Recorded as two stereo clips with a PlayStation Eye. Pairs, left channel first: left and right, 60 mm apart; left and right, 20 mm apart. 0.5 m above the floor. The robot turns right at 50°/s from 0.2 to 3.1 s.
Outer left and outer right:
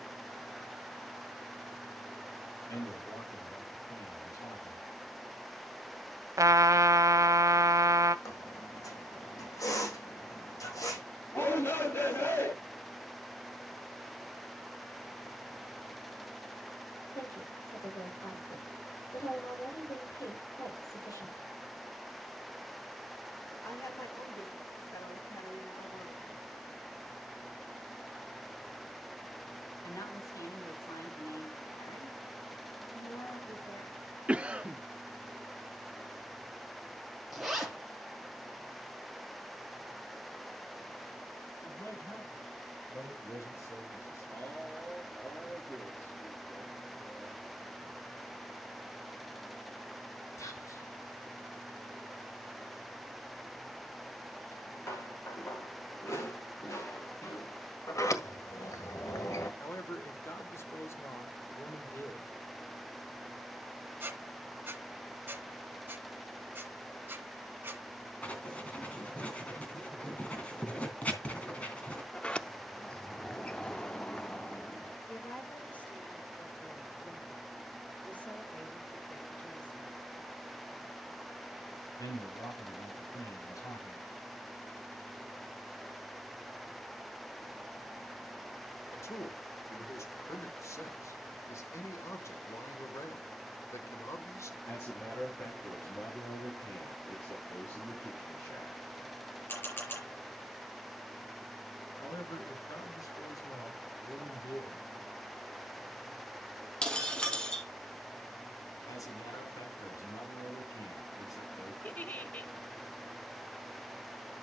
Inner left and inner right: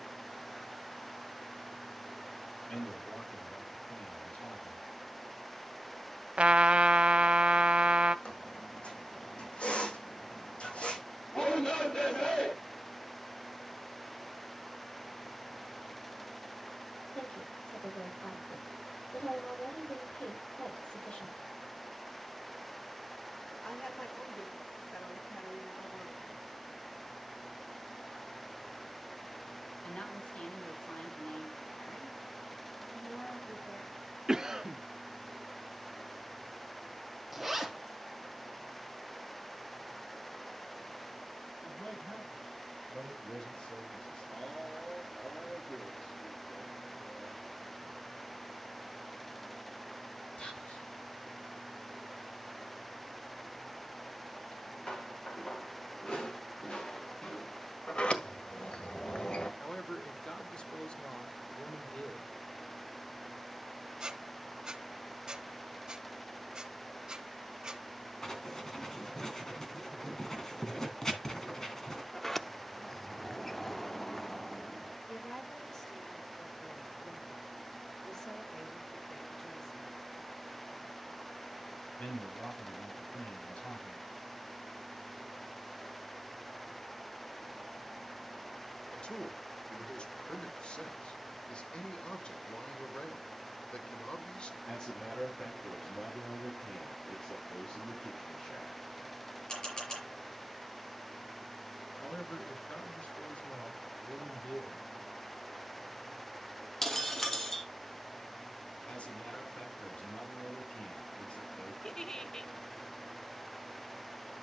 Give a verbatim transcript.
And we're walking right between them and talking. Thank you. Category answered. The time already been paid quite sufficient. I have my own business that I was carrying out alone. And notwithstanding your client's name, Harry? Nora was there. It might happen, but it wasn't so much. All, all good, Sweetwater. Yeah. However, if God disposed not, the woman did. The arrival of the student at Bethlehem was celebrated with great rejoicing. Men were walking about the plain and talking. A tool, in the most primitive sense, is any object lying around that can obviously... As a matter of fact, there was nothing on their can except those in the kitchen shack. However, if God disposed not, the woman did. As a matter of fact, there was nothing on their can except those...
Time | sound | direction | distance
2.7 | a man speaking | 55° left (ahead or behind) | 6.5 m
6.4 | a trumpet | 70° right (ahead or behind) | 0.6 m
8.2 | a squeak | 75° left (ahead or behind) | 5 m
11.3 | a shout | 40° left (ahead or behind) | 7 m
17.1 | a woman speaking | 80° left | 7.5 m
23.6 | a woman speaking | 55° left (ahead or behind) | 9.5 m
29.8 | a woman speaking | 70° left (ahead or behind) | 4 m
32.9 | a woman speaking | 75° left (ahead or behind) | 3 m
34.3 | a cough | 20° right (ahead or behind) | 0.7 m
37.3 | a zipper | 5° right (ahead or behind) | 4.5 m
41.6 | a man speaking | 55° left (ahead or behind) | 7 m
44.3 | a man speaking | 35° left (ahead or behind) | 6.5 m
50.4 | whispering | 65° left (ahead or behind) | 6.5 m
54.5 | footsteps | 55° left (ahead or behind) | 8 m
57.9 | a sliding door | 65° left (ahead or behind) | 1.7 m
59.6 | a man speaking | 50° left (ahead or behind) | 1.8 m
64.0 | a squeak | 35° right (ahead or behind) | 1.6 m
68.2 | writing | 25° left (ahead or behind) | 2.5 m
72.1 | a sliding door | 20° left (ahead or behind) | 0.6 m
75.1 | a woman speaking | 25° left (ahead or behind) | 2.5 m
82.0 | a man speaking | 80° left | 6 m
88.9 | a man speaking | 60° left (ahead or behind) | 2.0 m
94.7 | a man speaking | 45° left (ahead or behind) | 4 m
99.5 | a camera shutter | 35° left (ahead or behind) | 5 m
102.0 | a man speaking | 80° left | 6 m
106.8 | breaking glass | 15° left (ahead or behind) | 2.5 m
108.9 | a man speaking | 80° left | 4.5 m
111.8 | a giggle | 30° left (ahead or behind) | 0.8 m